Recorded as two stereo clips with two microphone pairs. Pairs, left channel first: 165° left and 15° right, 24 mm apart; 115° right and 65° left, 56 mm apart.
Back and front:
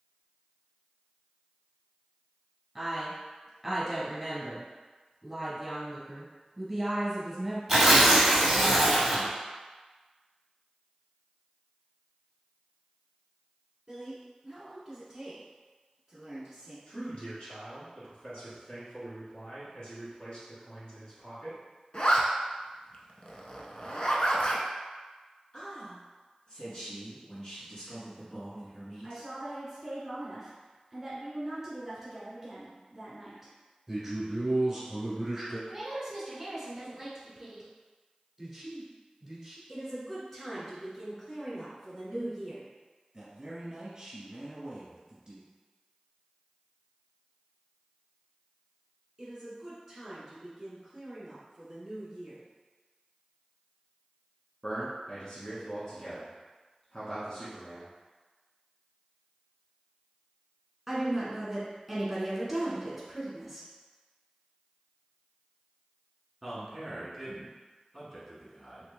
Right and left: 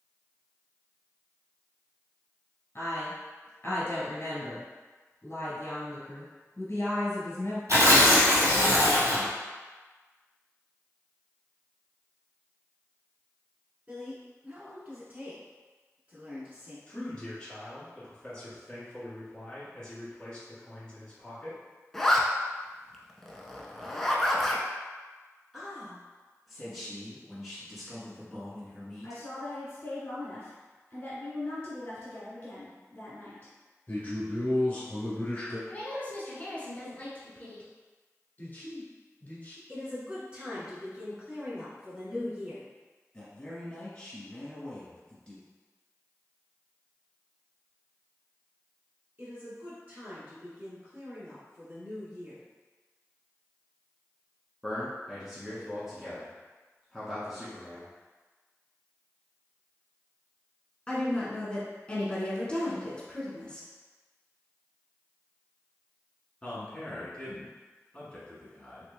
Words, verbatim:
I I don't remember, lied the onlooker, with the eyes of his memory. Billy, how long does it take to learn to sing? True, dear child, the professor thankfully replied as he replaced the coins in his pocket. Ah, said she when she discovered the bone in her meat. I saw that I had stayed long enough, and that we were not to be left together again that night. They drew bills on the British government. I notice Mister Garrison doesn't like to be pitied. Did she? Did she? It is a good time to begin clearing up for the new year. That very night, she ran away with the Duke. It is a good time to begin clearing up for the new year. Bern, I disagree with you altogether. How about the Superman? I do not know that anybody ever doubted its prettiness. Um, Air didn't, objected the god.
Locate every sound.
2.8 s a woman speaking: 95° right, 1.6 m
7.7 s tearing paper: 70° left, 1.7 m
13.9 s a woman speaking: 60° left, 1.3 m
16.9 s a man speaking: straight behind, 1.8 m
21.9 s a zipper: 170° left, 0.5 m
25.5 s a man speaking: 155° left, 1.9 m
29.0 s a woman speaking: 80° right, 1.6 m
33.9 s a man speaking: 75° right, 1.9 m
35.7 s a woman speaking: 100° right, 1.3 m
38.4 s a man speaking: 105° right, 1.4 m
39.7 s a woman speaking: 105° left, 1.4 m
43.1 s a man speaking: 60° right, 1.3 m
49.2 s a woman speaking: 75° left, 1.5 m
54.6 s a man speaking: 145° left, 1.1 m
60.9 s a woman speaking: 90° right, 1.0 m
66.4 s a man speaking: 125° right, 1.2 m